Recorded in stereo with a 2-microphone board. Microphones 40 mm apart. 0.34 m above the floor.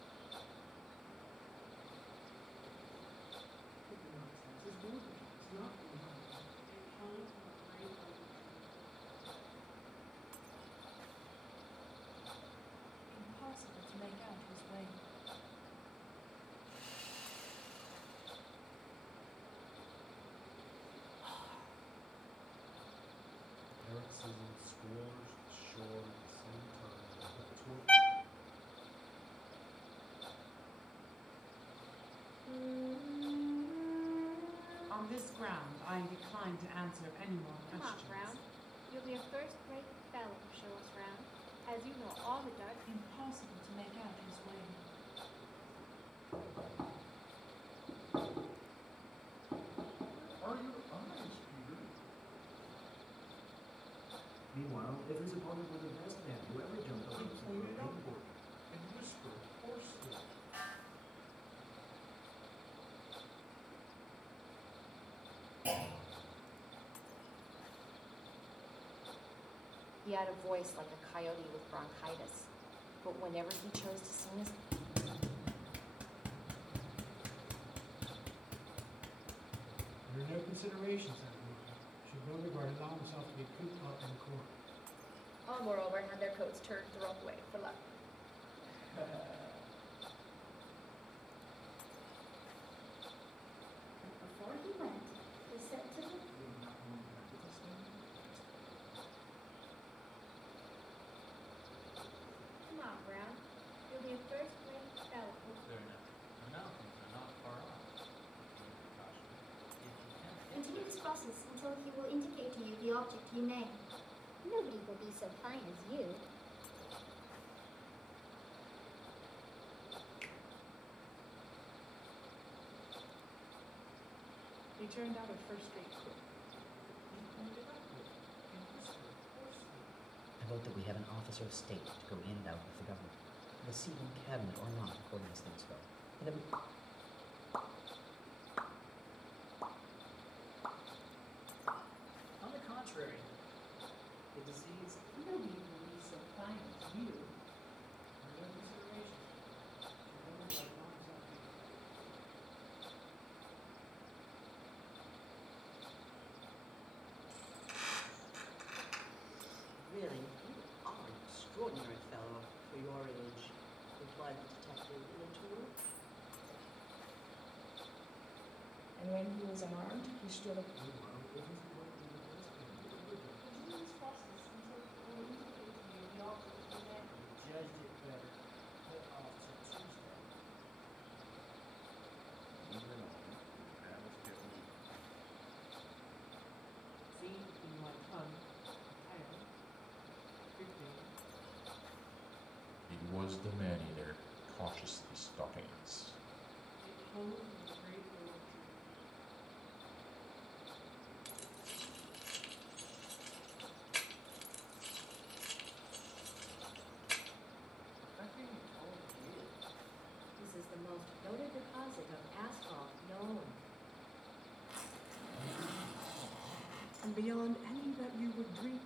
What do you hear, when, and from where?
3.9 s a woman speaking: 35° right (ahead or behind), 6.5 m
6.7 s a woman speaking: 40° left (ahead or behind), 2.5 m
13.1 s a woman speaking: 45° left (ahead or behind), 1.2 m
16.7 s sawing: 35° left (ahead or behind), 3 m
21.2 s whispering: 25° right (ahead or behind), 6.5 m
23.7 s a man speaking: 40° right (ahead or behind), 1.3 m
27.9 s a violin: 35° left (ahead or behind), 0.5 m
32.5 s a flute: 35° right (ahead or behind), 4.5 m
34.9 s a woman speaking: 20° right (ahead or behind), 1.3 m
37.7 s a woman speaking: 30° right (ahead or behind), 1.0 m
42.9 s a woman speaking: 20° right (ahead or behind), 3 m
46.3 s knocking: 40° right (ahead or behind), 2 m
50.1 s a man speaking: 45° left (ahead or behind), 2.0 m
54.5 s a man speaking: 60° left (ahead or behind), 3 m
57.2 s a man speaking: 55° right (ahead or behind), 2.0 m
60.5 s a snare drum: 40° right (ahead or behind), 6.5 m
65.7 s a clunk: 45° right (ahead or behind), 3.5 m
70.0 s a woman speaking: 20° right (ahead or behind), 0.9 m
73.5 s tape being pulled: 35° right (ahead or behind), 1.2 m
80.1 s a man speaking: 55° right (ahead or behind), 2 m
85.5 s a woman speaking: 5° left (ahead or behind), 1.0 m
88.6 s laughter: 15° right (ahead or behind), 4.5 m
94.0 s a woman speaking: 55° right (ahead or behind), 5 m
96.3 s a man speaking: 10° right (ahead or behind), 2.5 m
102.7 s a woman speaking: 50° right (ahead or behind), 1.2 m
105.4 s a man speaking: 50° left (ahead or behind), 1.7 m
110.5 s a woman speaking: 45° right (ahead or behind), 1.6 m
114.4 s a woman speaking: 20° right (ahead or behind), 0.9 m
120.2 s a finger snap: 15° left (ahead or behind), 1.3 m
124.8 s a woman speaking: 25° right (ahead or behind), 0.9 m
127.1 s a man speaking: 60° right (ahead or behind), 3.5 m
130.4 s a man speaking: 25° left (ahead or behind), 1.1 m
136.5 s a pop: 20° left (ahead or behind), 0.9 m
142.4 s a man speaking: 25° left (ahead or behind), 2 m
145.2 s a woman speaking: 15° right (ahead or behind), 2 m
148.2 s a man speaking: 55° right (ahead or behind), 4 m
150.5 s a clunk: 30° right (ahead or behind), 1.1 m
157.3 s a squeak: 10° right (ahead or behind), 4 m
159.7 s a woman speaking: 25° left (ahead or behind), 1.3 m
165.8 s a dropped coin: 30° right (ahead or behind), 4 m
169.0 s a woman speaking: 15° left (ahead or behind), 1.8 m
170.8 s a man speaking: 70° left (ahead or behind), 2.5 m
173.4 s a woman speaking: 45° right (ahead or behind), 2.0 m
177.1 s a man speaking: 65° right (ahead or behind), 2 m
182.5 s a man speaking: 55° right (ahead or behind), 1.7 m
187.1 s a woman speaking: 50° left (ahead or behind), 2.5 m
192.9 s a man speaking: 10° right (ahead or behind), 1.2 m
196.8 s a woman speaking: 25° right (ahead or behind), 4 m
201.2 s keys jangling: centre (ahead or behind), 0.9 m
208.0 s a man speaking: 40° right (ahead or behind), 1.5 m
210.4 s a woman speaking: 30° right (ahead or behind), 1.2 m
214.6 s a zipper: 15° right (ahead or behind), 1.8 m
217.0 s a woman speaking: 20° left (ahead or behind), 1.1 m